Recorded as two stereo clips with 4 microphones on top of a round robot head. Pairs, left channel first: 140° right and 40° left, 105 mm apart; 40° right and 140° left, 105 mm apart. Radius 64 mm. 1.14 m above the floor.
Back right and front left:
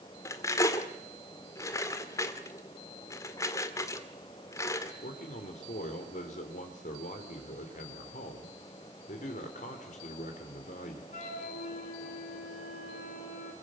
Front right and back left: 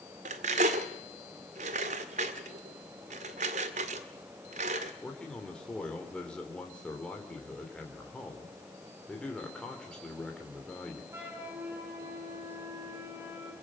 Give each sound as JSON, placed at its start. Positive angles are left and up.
{"t": 0.2, "sound": "cutlery clinking", "azimuth_deg": 160, "distance_m": 1.7}
{"t": 5.0, "sound": "a man speaking", "azimuth_deg": -125, "distance_m": 3.0}
{"t": 11.1, "sound": "a flute", "azimuth_deg": -155, "distance_m": 5.5}